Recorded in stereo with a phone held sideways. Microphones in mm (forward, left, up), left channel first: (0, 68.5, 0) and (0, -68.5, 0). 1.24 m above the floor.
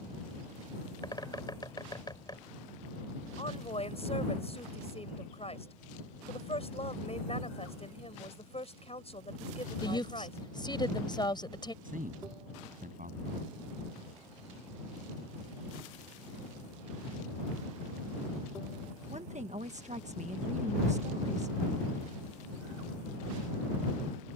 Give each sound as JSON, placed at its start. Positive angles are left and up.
{"t": 1.0, "sound": "a bird", "side_deg": 30}
{"t": 3.4, "sound": "a woman speaking", "side_deg": 50}
{"t": 9.8, "sound": "a woman speaking", "side_deg": 35}
{"t": 11.8, "sound": "a man speaking", "side_deg": -90}
{"t": 19.1, "sound": "a woman speaking", "side_deg": -60}